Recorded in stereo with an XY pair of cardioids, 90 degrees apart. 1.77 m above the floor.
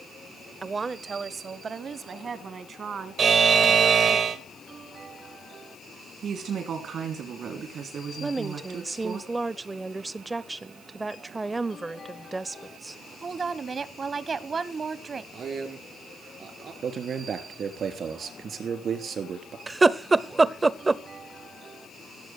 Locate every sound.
0.6 s a woman speaking: 40° right, 0.9 m; by 4.2 s 65° right, 3 m
3.2 s a buzzer: 65° right, 1.7 m
6.2 s a woman speaking: 70° right, 3.5 m
8.2 s a woman speaking: 30° right, 0.8 m
13.2 s a woman speaking: 50° right, 1.4 m
15.3 s a man speaking: 70° right, 4 m
16.8 s a man speaking: 65° right, 3 m
19.7 s laughter: 30° right, 0.8 m